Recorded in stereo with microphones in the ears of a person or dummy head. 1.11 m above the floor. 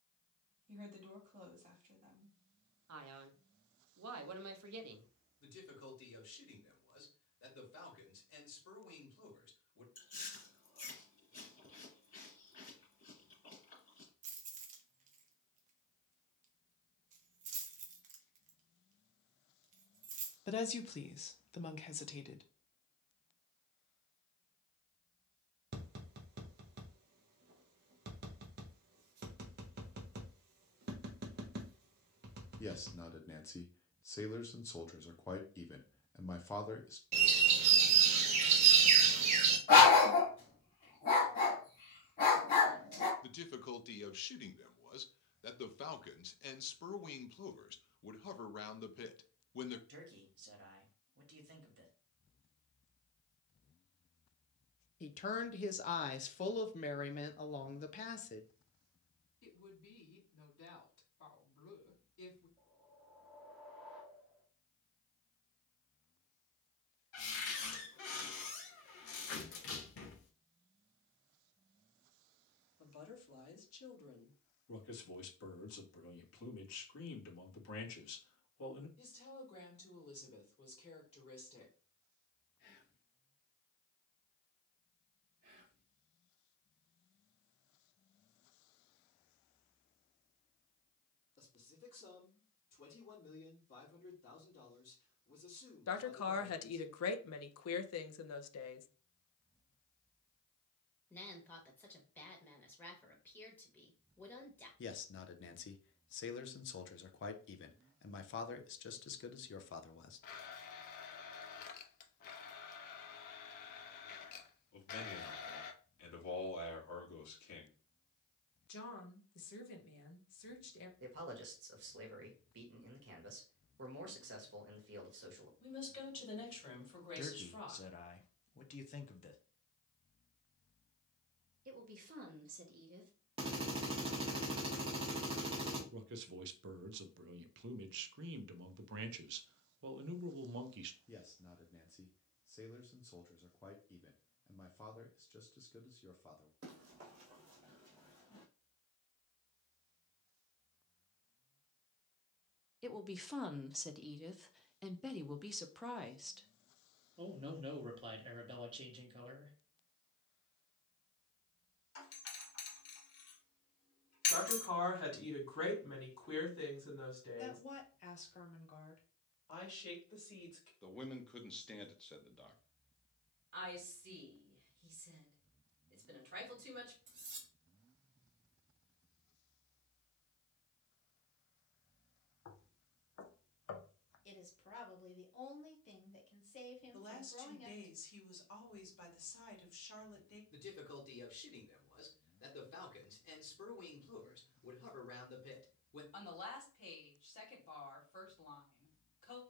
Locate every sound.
0.7 s a woman speaking: 40° right (ahead or behind), 1.7 m
2.9 s a man speaking: 85° right, 0.8 m
5.4 s a man speaking: 65° left (ahead or behind), 2 m
9.9 s chewing: 40° left (ahead or behind), 2.5 m
14.2 s keys jangling: 40° right (ahead or behind), 0.5 m
20.5 s a woman speaking: 25° left (ahead or behind), 0.5 m
25.7 s tapping: 50° right (ahead or behind), 0.7 m
32.6 s a man speaking: 10° left (ahead or behind), 0.6 m
37.1 s a bird: 40° right (ahead or behind), 0.8 m
39.7 s a dog barking: 40° left (ahead or behind), 2.5 m
43.2 s a man speaking: 55° left (ahead or behind), 0.6 m
49.9 s a man speaking: 60° right (ahead or behind), 1.6 m
55.0 s a woman speaking: 30° left (ahead or behind), 0.5 m
59.4 s a woman speaking: 70° left (ahead or behind), 1.8 m
62.6 s a whoosh: 5° right (ahead or behind), 1.1 m
67.1 s a cupboard door: 70° left (ahead or behind), 1.6 m
72.8 s a woman speaking: 70° left (ahead or behind), 1.9 m
74.7 s a man speaking: 75° left (ahead or behind), 1.7 m
79.0 s a woman speaking: 30° left (ahead or behind), 2.5 m
82.6 s whispering: 60° left (ahead or behind), 1.6 m
85.4 s whispering: 50° right (ahead or behind), 1.5 m
91.4 s a man speaking: 40° left (ahead or behind), 2 m
95.9 s a woman speaking: 70° left (ahead or behind), 0.7 m
101.1 s a woman speaking: 10° left (ahead or behind), 1.1 m
104.8 s a man speaking: 50° left (ahead or behind), 0.7 m
110.2 s a blender: 45° left (ahead or behind), 0.7 m
114.7 s a man speaking: 80° left, 1.9 m
118.7 s a woman speaking: 55° left (ahead or behind), 1.4 m
121.0 s a man speaking: 60° right (ahead or behind), 1.4 m
125.6 s a woman speaking: 35° left (ahead or behind), 2.5 m
127.2 s a man speaking: 30° left (ahead or behind), 0.7 m
131.7 s a woman speaking: 45° right (ahead or behind), 1.0 m
133.4 s a drill: 25° right (ahead or behind), 1.1 m
135.9 s a man speaking: 65° right (ahead or behind), 0.6 m
141.1 s a man speaking: 5° left (ahead or behind), 0.6 m
146.6 s running footsteps: 45° right (ahead or behind), 1.7 m; by 148.5 s 25° left (ahead or behind), 1.2 m
152.8 s a woman speaking: 5° right (ahead or behind), 0.5 m
157.2 s a man speaking: 25° right (ahead or behind), 1.1 m
161.9 s a doorbell: 70° left (ahead or behind), 1.9 m
164.3 s a woman speaking: 30° left (ahead or behind), 2.5 m
167.4 s a woman speaking: 35° left (ahead or behind), 1.1 m
169.5 s a woman speaking: 35° left (ahead or behind), 2.5 m
170.8 s a man speaking: 5° left (ahead or behind), 0.8 m
173.5 s a woman speaking: 55° right (ahead or behind), 1.8 m
177.1 s cutlery clinking: 35° right (ahead or behind), 1.3 m
182.4 s knocking: 70° left (ahead or behind), 0.7 m
184.2 s a woman speaking: 35° left (ahead or behind), 1.2 m
186.9 s a woman speaking: 65° left (ahead or behind), 2 m
190.5 s a man speaking: 55° left (ahead or behind), 1.3 m
196.1 s a woman speaking: 40° left (ahead or behind), 2.5 m